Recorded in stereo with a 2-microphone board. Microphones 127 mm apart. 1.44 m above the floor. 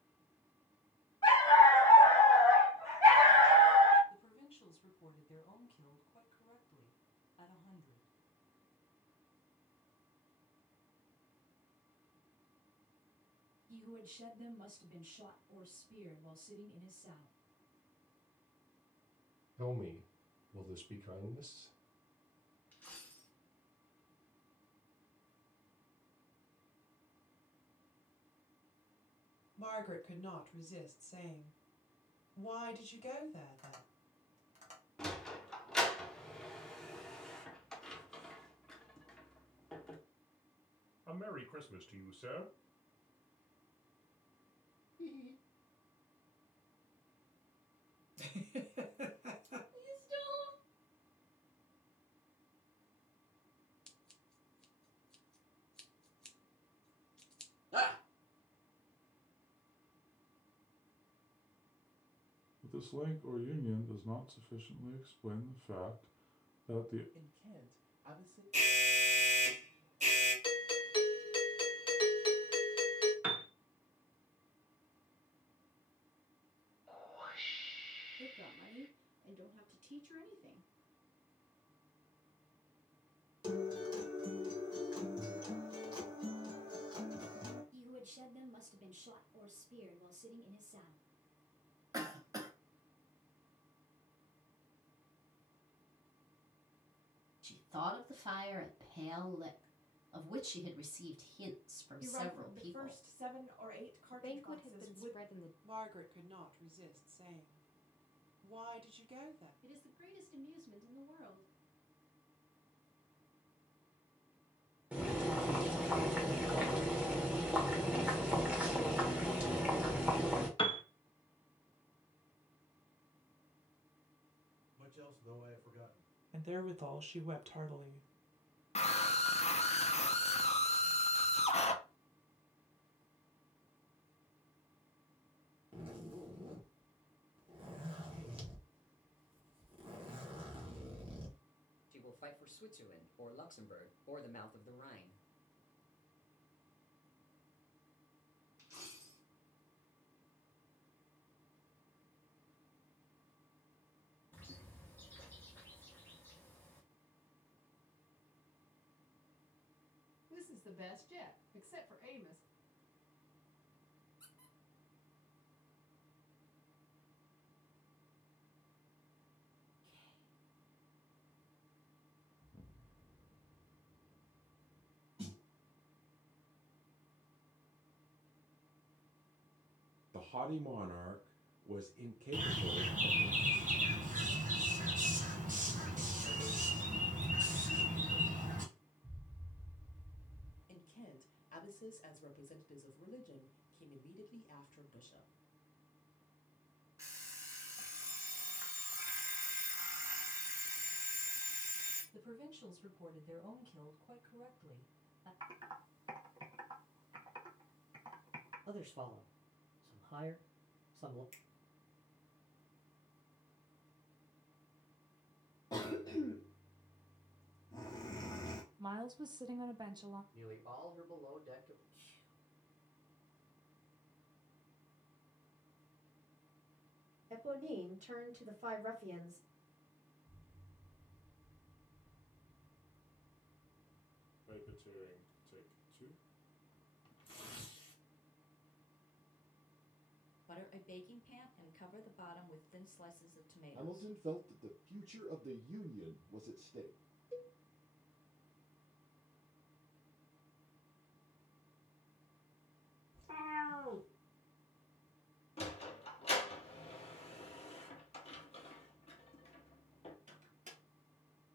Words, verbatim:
The provincials reported their own killed quite correctly, at a hundred. He who had shed them must have been shot or speared while sitting in his saddle. Tell me, will this be kindness? Margaret could not resist saying, "Why did you go there, then?" A Merry Christmas to you, sir. You still... Ah! This link or union does not sufficiently explain the fact that the... In Kent, opposite... They've got money and don't have to teach or anything. He who had shed them must have been shot or speared while sitting in his saddle. She thought of the fire at Pale Lick, of which she had received hints from You're several right, people. The first seven or eight cartridge boxes had been spread in the... Margaret could not resist saying, "Why did you go there?" It is the greatest amusement in the world. Much else, though, I have forgotten. And therewithal she wept heartily. She will fight for Switzerland, or Luxembourg, or the mouth of the Rhine. This is the best yet, except for Amos. The haughty monarch was incapable of... Abbesses as representatives of religion came immediately after bishop. The provincials reported their own killed quite correctly. Others follow, some higher, some low. Miles was sitting on a bench along. Nearly all her below deck of... Eponine turned to the five ruffians. Paper tearing, take two. Butter a baking pan and cover the bottom with thin slices of tomatoes. Hamilton felt that the future of the Union was at stake.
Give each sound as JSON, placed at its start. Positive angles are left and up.
{"t": 1.2, "sound": "a dog barking", "side_deg": 40, "distance_m": 1.6}
{"t": 4.1, "sound": "a woman speaking", "side_deg": 45, "distance_m": 1.1}
{"t": 13.7, "sound": "a woman speaking", "side_deg": -85, "distance_m": 1.4}
{"t": 19.6, "sound": "a man speaking", "side_deg": -80, "distance_m": 1.5}
{"t": 22.7, "sound": "a dropped coin", "side_deg": 10, "distance_m": 0.8}
{"t": 29.6, "sound": "a woman speaking", "side_deg": 60, "distance_m": 1.1}
{"t": 33.6, "sound": "tapping", "side_deg": -60, "distance_m": 1.2}
{"t": 35.0, "sound": "a sliding door", "side_deg": 5, "distance_m": 0.7}
{"t": 41.1, "sound": "a man speaking", "side_deg": -10, "distance_m": 0.9}
{"t": 45.0, "sound": "laughter", "side_deg": 75, "distance_m": 0.6}
{"t": 48.2, "sound": "a giggle", "side_deg": -55, "distance_m": 1.0}
{"t": 49.7, "sound": "crying", "side_deg": -35, "distance_m": 1.0}
{"t": 53.9, "sound": "scissors", "side_deg": 5, "distance_m": 0.6}
{"t": 57.7, "sound": "a shout", "side_deg": -50, "distance_m": 1.2}
{"t": 62.6, "sound": "a man speaking", "side_deg": -10, "distance_m": 0.6}
{"t": 67.1, "sound": "a woman speaking", "side_deg": -65, "distance_m": 1.0}
{"t": 68.5, "sound": "an alarm", "side_deg": -60, "distance_m": 1.5}
{"t": 70.4, "sound": "a doorbell", "side_deg": 35, "distance_m": 0.7}
{"t": 73.2, "sound": "a piano", "side_deg": -10, "distance_m": 0.8}
{"t": 76.9, "sound": "a whoosh", "side_deg": 0, "distance_m": 0.9}
{"t": 78.2, "sound": "a woman speaking", "side_deg": -70, "distance_m": 1.6}
{"t": 83.4, "sound": "a guitar", "side_deg": -30, "distance_m": 1.1}
{"t": 87.7, "sound": "a woman speaking", "side_deg": -65, "distance_m": 1.2}
{"t": 91.9, "sound": "a cough", "side_deg": -25, "distance_m": 0.9}
{"t": 97.4, "sound": "a woman speaking", "side_deg": -45, "distance_m": 1.6}
{"t": 102.0, "sound": "a woman speaking", "side_deg": -80, "distance_m": 1.4}
{"t": 104.1, "sound": "a woman speaking", "side_deg": 40, "distance_m": 0.7}
{"t": 105.6, "sound": "a woman speaking", "side_deg": -45, "distance_m": 0.7}
{"t": 109.6, "sound": "a woman speaking", "side_deg": -70, "distance_m": 1.6}
{"t": 114.9, "sound": "boiling", "side_deg": -10, "distance_m": 0.9}
{"t": 120.6, "sound": "a piano", "side_deg": 40, "distance_m": 0.5}
{"t": 124.8, "sound": "a man speaking", "side_deg": -90, "distance_m": 1.4}
{"t": 126.3, "sound": "a woman speaking", "side_deg": -55, "distance_m": 0.7}
{"t": 128.8, "sound": "a scream", "side_deg": 55, "distance_m": 0.6}
{"t": 135.7, "sound": "a zipper", "side_deg": -40, "distance_m": 1.0}
{"t": 141.9, "sound": "a man speaking", "side_deg": 75, "distance_m": 0.8}
{"t": 148.6, "sound": "a dropped coin", "side_deg": -25, "distance_m": 1.4}
{"t": 154.3, "sound": "a bird", "side_deg": 15, "distance_m": 0.9}
{"t": 160.3, "sound": "a woman speaking", "side_deg": -25, "distance_m": 1.2}
{"t": 164.2, "sound": "a squeak", "side_deg": 35, "distance_m": 1.3}
{"t": 169.8, "sound": "whispering", "side_deg": -40, "distance_m": 0.9}
{"t": 172.4, "sound": "an explosion", "side_deg": 35, "distance_m": 0.5}
{"t": 175.2, "sound": "a snare drum", "side_deg": -45, "distance_m": 1.7}
{"t": 180.1, "sound": "a man speaking", "side_deg": -70, "distance_m": 0.5}
{"t": 182.3, "sound": "a bird", "side_deg": -70, "distance_m": 0.7}
{"t": 189.0, "sound": "an explosion", "side_deg": -15, "distance_m": 0.8}
{"t": 190.7, "sound": "a woman speaking", "side_deg": 75, "distance_m": 0.9}
{"t": 197.0, "sound": "an alarm clock", "side_deg": -20, "distance_m": 0.8}
{"t": 202.1, "sound": "a woman speaking", "side_deg": -45, "distance_m": 1.6}
{"t": 205.4, "sound": "typing on a keyboard", "side_deg": -35, "distance_m": 0.7}
{"t": 208.7, "sound": "a man speaking", "side_deg": -60, "distance_m": 0.6}
{"t": 211.3, "sound": "a finger snap", "side_deg": -55, "distance_m": 1.0}
{"t": 215.7, "sound": "a cough", "side_deg": 30, "distance_m": 0.7}
{"t": 218.8, "sound": "a woman speaking", "side_deg": -30, "distance_m": 0.5}
{"t": 220.3, "sound": "a man speaking", "side_deg": -75, "distance_m": 1.2}
{"t": 221.9, "sound": "whispering", "side_deg": 15, "distance_m": 0.9}
{"t": 227.3, "sound": "a woman speaking", "side_deg": -60, "distance_m": 1.3}
{"t": 230.2, "sound": "an explosion", "side_deg": -50, "distance_m": 1.0}
{"t": 234.5, "sound": "tearing paper", "side_deg": 40, "distance_m": 0.8}
{"t": 240.5, "sound": "a woman speaking", "side_deg": 75, "distance_m": 0.8}
{"t": 243.8, "sound": "a man speaking", "side_deg": -60, "distance_m": 0.6}
{"t": 247.3, "sound": "a cowbell", "side_deg": -15, "distance_m": 1.0}
{"t": 253.1, "sound": "a cat meowing", "side_deg": -45, "distance_m": 1.0}
{"t": 255.6, "sound": "a sliding door", "side_deg": 50, "distance_m": 0.7}
{"t": 260.3, "sound": "a microwave", "side_deg": -65, "distance_m": 0.7}